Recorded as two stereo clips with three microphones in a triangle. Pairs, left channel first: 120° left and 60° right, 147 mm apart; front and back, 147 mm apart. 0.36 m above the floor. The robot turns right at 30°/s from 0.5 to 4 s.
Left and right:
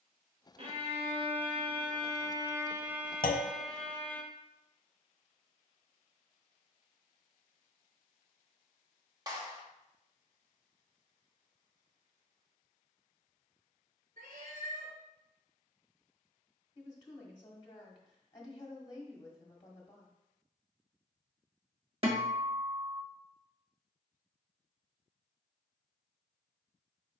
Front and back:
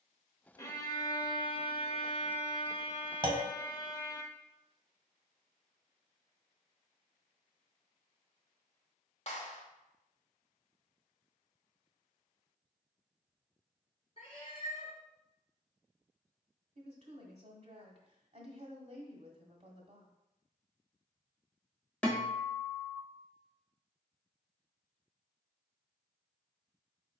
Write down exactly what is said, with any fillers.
He was tooling his own drag, and he had a lady with him upon the box.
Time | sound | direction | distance
0.6 | a violin | 60° right | 0.6 m
3.2 | a clunk | 125° left | 0.5 m
9.3 | a clap | 5° right | 1.0 m
14.2 | a cat meowing | 50° right | 1.7 m
16.8 | a woman speaking | 165° left | 1.1 m
22.0 | a guitar | 80° right | 1.1 m